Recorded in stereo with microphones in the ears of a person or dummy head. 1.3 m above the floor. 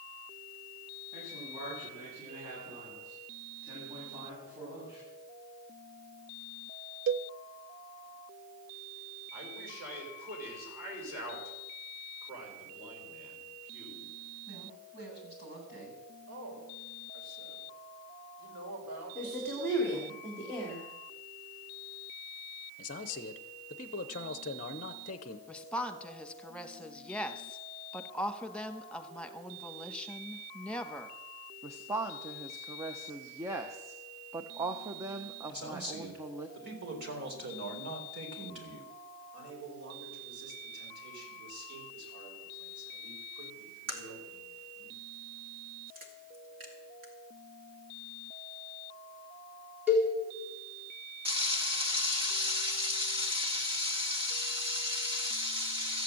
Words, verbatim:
Excellent march of nineteen and a half miles. ten point five before lunch. I wish I had put his eyes out, cried the blind man, Pew. Well, we have Mister Loveday. Oh, I said, you know about... There's a delirium in the air. As I see it, the people of Charleston are not taking... Respond to his caresses, yes, but offer them of my own volition, never. Respond to his caresses, yes, but offer them of As my own volition. The people of Charleston are not taking to you. Unable longer to resist the temptation to escape this horrible place, I leap quickly through the opening.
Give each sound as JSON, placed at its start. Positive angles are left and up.
{"t": 1.1, "sound": "a man speaking", "side_deg": -35, "distance_m": 9.0}
{"t": 7.1, "sound": "a cowbell", "side_deg": -80, "distance_m": 0.5}
{"t": 9.3, "sound": "a man speaking", "side_deg": -20, "distance_m": 5.5}
{"t": 14.5, "sound": "a man speaking", "side_deg": -80, "distance_m": 8.5}
{"t": 16.3, "sound": "a man speaking", "side_deg": -80, "distance_m": 5.0}
{"t": 19.1, "sound": "a woman speaking", "side_deg": 5, "distance_m": 3.0}
{"t": 22.8, "sound": "a man speaking", "side_deg": 40, "distance_m": 0.8}
{"t": 25.5, "sound": "a woman speaking", "side_deg": 10, "distance_m": 1.0}
{"t": 31.6, "sound": "a woman speaking", "side_deg": -15, "distance_m": 0.9}
{"t": 35.5, "sound": "a man speaking", "side_deg": -70, "distance_m": 4.0}
{"t": 39.3, "sound": "a man speaking", "side_deg": -75, "distance_m": 7.0}
{"t": 43.9, "sound": "a crack", "side_deg": -50, "distance_m": 2.0}
{"t": 49.9, "sound": "a cowbell", "side_deg": -10, "distance_m": 4.0}
{"t": 51.2, "sound": "frying", "side_deg": -30, "distance_m": 1.1}